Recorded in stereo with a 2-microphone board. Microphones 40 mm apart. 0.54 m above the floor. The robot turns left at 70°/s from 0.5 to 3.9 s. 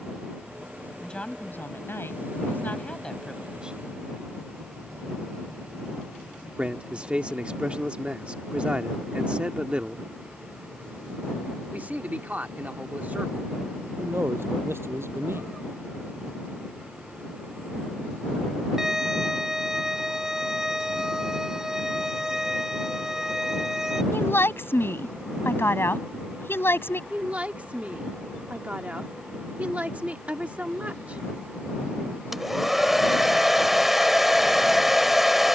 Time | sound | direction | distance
1.0 | a woman speaking | 160° left | ?
6.6 | a man speaking | 30° right (ahead or behind) | ?
11.7 | a man speaking | 40° right (ahead or behind) | ?
14.0 | a man speaking | 85° right | ?
18.8 | a violin | 10° right (ahead or behind) | ?
24.1 | a woman speaking | 75° left (ahead or behind) | ?
27.1 | a woman speaking | 35° right (ahead or behind) | ?
32.3 | a hair dryer | 5° right (ahead or behind) | ?